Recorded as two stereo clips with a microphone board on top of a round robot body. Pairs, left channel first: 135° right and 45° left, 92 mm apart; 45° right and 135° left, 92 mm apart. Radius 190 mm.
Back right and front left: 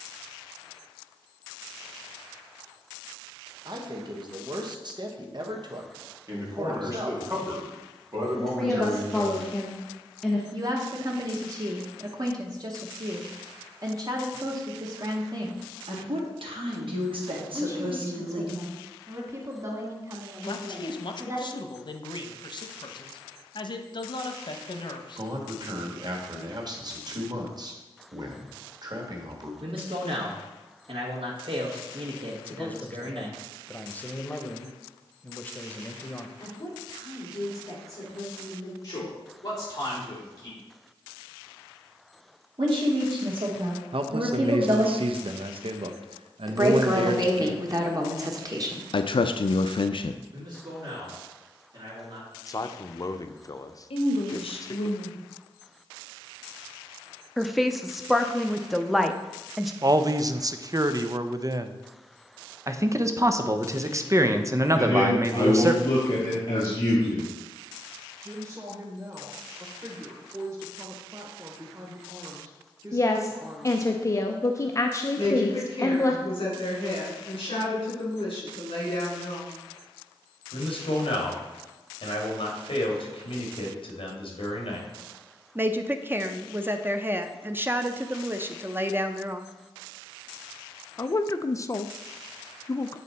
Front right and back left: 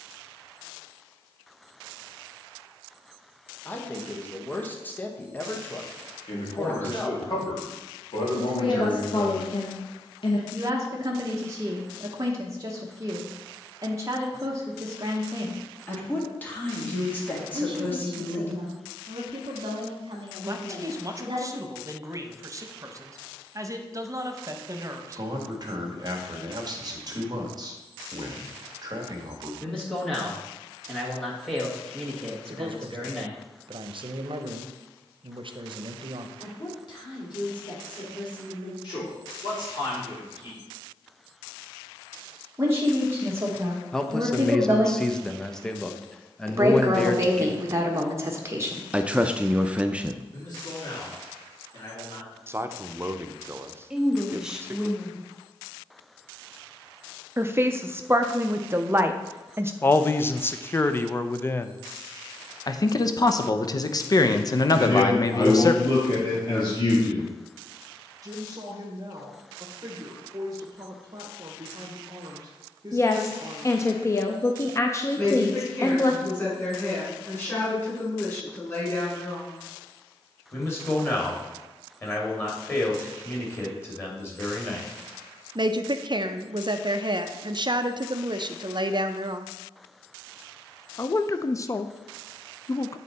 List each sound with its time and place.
3.6 s a man speaking: 20° left, 1.4 m
6.3 s a man speaking: 10° right, 2.5 m
8.4 s a woman speaking: 50° right, 1.3 m
10.5 s a woman speaking: 85° left, 0.9 m
15.9 s a woman speaking: 25° left, 2.0 m
17.5 s a woman speaking: 100° left, 1.6 m
20.5 s a man speaking: 170° right, 0.8 m
25.2 s a man speaking: 90° left, 1.4 m
29.6 s a man speaking: 35° left, 1.7 m
32.5 s a man speaking: 150° left, 0.8 m
36.4 s a woman speaking: 85° right, 3 m
38.8 s a man speaking: 85° right, 3.5 m
42.6 s a woman speaking: 70° left, 1.3 m
43.9 s a man speaking: 35° left, 0.8 m
46.5 s a woman speaking: 80° left, 1.4 m
48.9 s a man speaking: 150° right, 0.5 m
50.3 s a man speaking: straight ahead, 3 m
52.5 s a man speaking: 170° right, 0.7 m
53.9 s a woman speaking: 145° right, 1.0 m
57.4 s a woman speaking: 130° left, 0.7 m
59.8 s a man speaking: 10° left, 0.6 m
62.7 s a man speaking: 5° right, 0.8 m
64.7 s a man speaking: 85° right, 1.9 m
68.2 s a woman speaking: 95° left, 1.3 m
72.9 s a woman speaking: 90° right, 0.7 m
75.2 s a woman speaking: 110° right, 3.5 m
80.5 s a man speaking: 110° right, 1.9 m
85.5 s a woman speaking: 110° left, 0.6 m
91.0 s a man speaking: 90° right, 0.5 m